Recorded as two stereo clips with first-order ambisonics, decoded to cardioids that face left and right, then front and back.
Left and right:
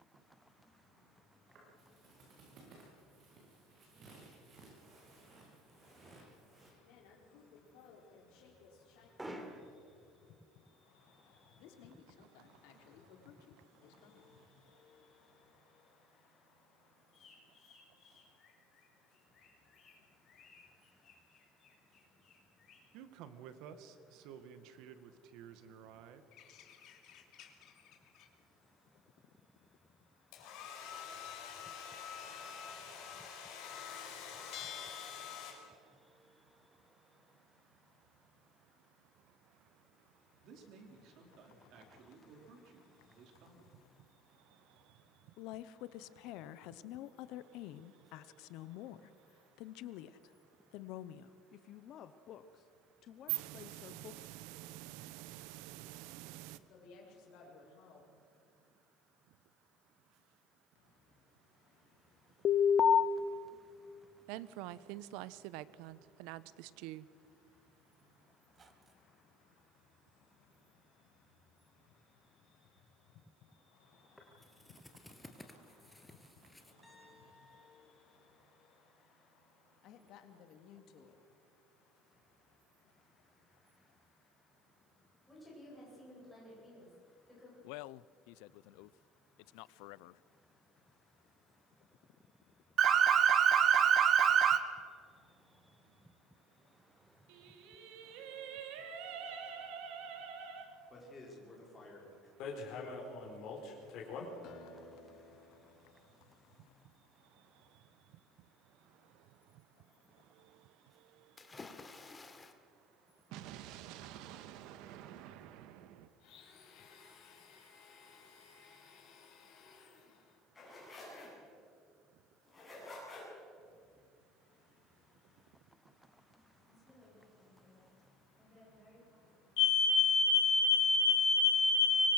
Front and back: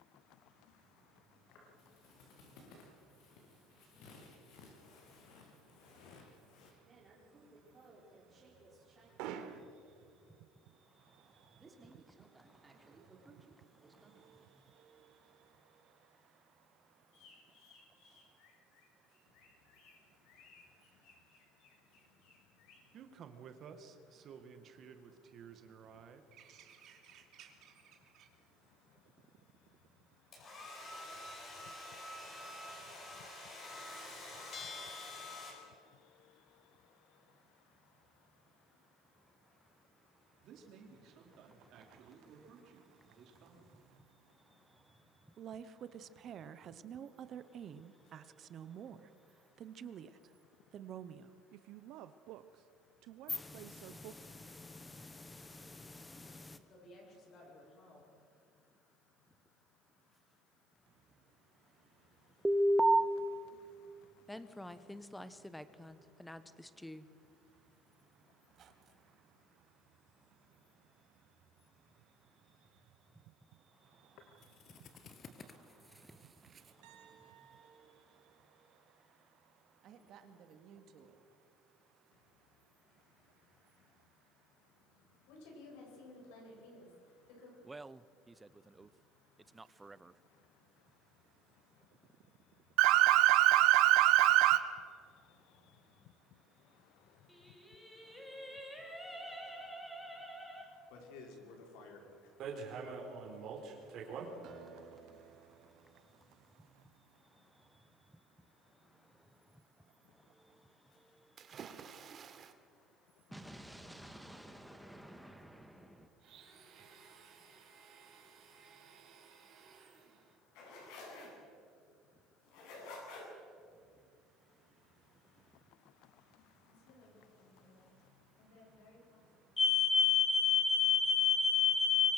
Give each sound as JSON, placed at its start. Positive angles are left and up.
{"t": 1.6, "sound": "footsteps", "azimuth_deg": -35, "distance_m": 9.5}
{"t": 6.8, "sound": "a woman speaking", "azimuth_deg": 110, "distance_m": 4.5}
{"t": 9.2, "sound": "hammering", "azimuth_deg": -175, "distance_m": 2.5}
{"t": 11.6, "sound": "a man speaking", "azimuth_deg": 100, "distance_m": 3.5}
{"t": 17.1, "sound": "a bird", "azimuth_deg": 30, "distance_m": 7.0}
{"t": 22.9, "sound": "a man speaking", "azimuth_deg": -120, "distance_m": 2.0}
{"t": 26.3, "sound": "a bird", "azimuth_deg": 130, "distance_m": 2.5}
{"t": 30.3, "sound": "a hair dryer", "azimuth_deg": 65, "distance_m": 6.0}
{"t": 34.5, "sound": "a bell", "azimuth_deg": 55, "distance_m": 1.1}
{"t": 40.4, "sound": "a man speaking", "azimuth_deg": -130, "distance_m": 4.0}
{"t": 45.4, "sound": "a woman speaking", "azimuth_deg": 120, "distance_m": 0.9}
{"t": 51.5, "sound": "a woman speaking", "azimuth_deg": 140, "distance_m": 0.8}
{"t": 53.3, "sound": "a hiss", "azimuth_deg": -80, "distance_m": 0.9}
{"t": 56.7, "sound": "a woman speaking", "azimuth_deg": 55, "distance_m": 8.5}
{"t": 62.5, "sound": "an alarm", "azimuth_deg": 100, "distance_m": 0.7}
{"t": 64.3, "sound": "a woman speaking", "azimuth_deg": -85, "distance_m": 0.8}
{"t": 68.5, "sound": "a squeak", "azimuth_deg": -150, "distance_m": 1.7}
{"t": 74.2, "sound": "footsteps", "azimuth_deg": 5, "distance_m": 2.5}
{"t": 76.8, "sound": "a piano", "azimuth_deg": 180, "distance_m": 5.0}
{"t": 79.8, "sound": "a woman speaking", "azimuth_deg": 130, "distance_m": 2.0}
{"t": 85.3, "sound": "a woman speaking", "azimuth_deg": 5, "distance_m": 9.0}
{"t": 87.6, "sound": "a man speaking", "azimuth_deg": 100, "distance_m": 0.5}
{"t": 92.8, "sound": "an alarm", "azimuth_deg": -150, "distance_m": 1.2}
{"t": 97.3, "sound": "singing", "azimuth_deg": -85, "distance_m": 3.5}
{"t": 100.9, "sound": "a man speaking", "azimuth_deg": 15, "distance_m": 5.5}
{"t": 102.4, "sound": "hammering", "azimuth_deg": 130, "distance_m": 4.5}
{"t": 104.4, "sound": "a guitar", "azimuth_deg": 130, "distance_m": 3.5}
{"t": 111.4, "sound": "a splash", "azimuth_deg": 150, "distance_m": 1.4}
{"t": 113.3, "sound": "an explosion", "azimuth_deg": -90, "distance_m": 1.2}
{"t": 116.2, "sound": "a blender", "azimuth_deg": 125, "distance_m": 4.0}
{"t": 120.5, "sound": "a zipper", "azimuth_deg": 15, "distance_m": 9.5}
{"t": 126.7, "sound": "a woman speaking", "azimuth_deg": 0, "distance_m": 10.0}
{"t": 129.6, "sound": "a fire alarm", "azimuth_deg": 75, "distance_m": 2.5}